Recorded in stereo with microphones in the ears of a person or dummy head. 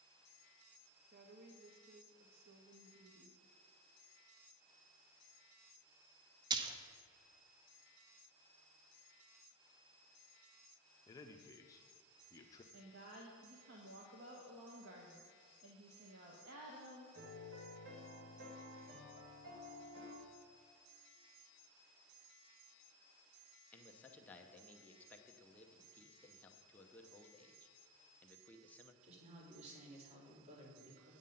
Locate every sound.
1.1 s a woman speaking: 55° right (ahead or behind), 1.0 m
6.5 s a splash: 20° right (ahead or behind), 0.6 m
11.1 s a man speaking: 20° left (ahead or behind), 0.7 m
12.7 s a woman speaking: 60° right (ahead or behind), 1.1 m
17.1 s a piano: 55° right (ahead or behind), 2 m
23.7 s a man speaking: 10° left (ahead or behind), 0.8 m
29.0 s a man speaking: 35° right (ahead or behind), 3 m